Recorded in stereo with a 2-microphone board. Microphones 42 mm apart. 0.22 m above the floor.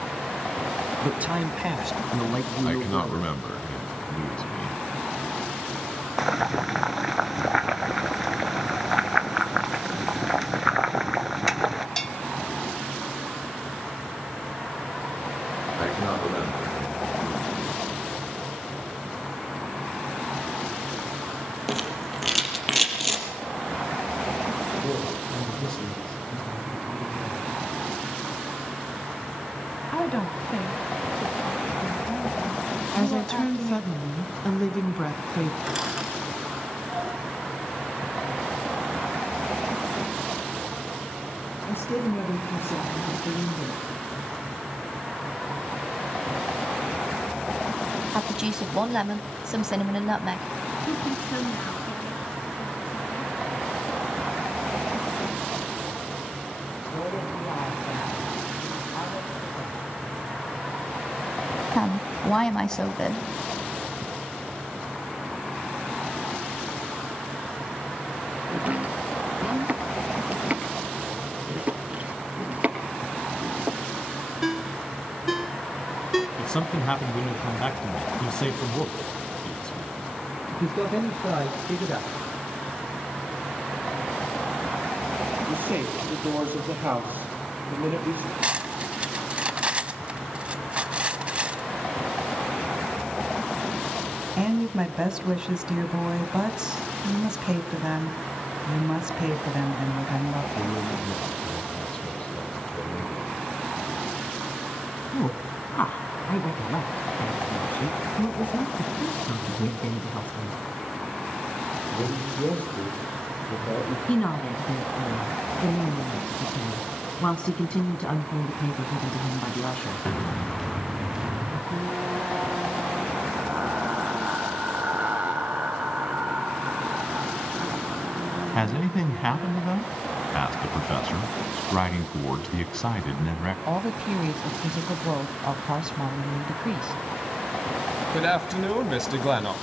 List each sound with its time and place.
1.0 s a man speaking: 50° right (ahead or behind), 1.6 m; by 3.3 s 40° left (ahead or behind), 2.5 m
2.6 s a man speaking: 20° left (ahead or behind), 1.3 m
6.2 s boiling: 10° right (ahead or behind), 1.3 m
12.0 s a bell: 10° left (ahead or behind), 1.5 m
15.8 s a man speaking: 10° left (ahead or behind), 9.5 m
21.7 s a rattle: centre (ahead or behind), 4.5 m
24.8 s a man speaking: 15° left (ahead or behind), 8.5 m
29.9 s a woman speaking: 30° left (ahead or behind), 1.2 m
32.9 s a woman speaking: 15° left (ahead or behind), 1.9 m
35.6 s a squeak: 15° right (ahead or behind), 9 m
41.7 s a woman speaking: 65° left (ahead or behind), 4.5 m
48.1 s a woman speaking: 20° right (ahead or behind), 1.2 m
50.9 s a woman speaking: 60° left (ahead or behind), 2.5 m
56.9 s a man speaking: 65° left (ahead or behind), 9 m
61.8 s a woman speaking: 15° left (ahead or behind), 1.2 m
68.5 s chopping: 35° right (ahead or behind), 4.5 m
74.4 s a ringtone: 10° right (ahead or behind), 1.2 m
76.4 s a man speaking: 20° left (ahead or behind), 1.6 m
80.5 s a man speaking: 10° left (ahead or behind), 3 m
85.5 s a man speaking: 55° right (ahead or behind), 5 m
88.4 s cutlery clinking: 35° right (ahead or behind), 0.9 m
94.4 s a woman speaking: 20° right (ahead or behind), 1.8 m
100.5 s a man speaking: 40° left (ahead or behind), 4.5 m
105.1 s a woman speaking: 50° left (ahead or behind), 2 m
111.9 s a man speaking: 40° left (ahead or behind), 7 m
114.1 s a woman speaking: 30° left (ahead or behind), 1.7 m
120.0 s footsteps: 30° left (ahead or behind), 1.5 m; by 121.6 s 30° right (ahead or behind), 2.5 m
121.7 s frying: 40° right (ahead or behind), 3.5 m
128.6 s a man speaking: 15° left (ahead or behind), 1.8 m
133.7 s a woman speaking: 25° right (ahead or behind), 1.0 m
138.1 s a man speaking: 15° right (ahead or behind), 1.3 m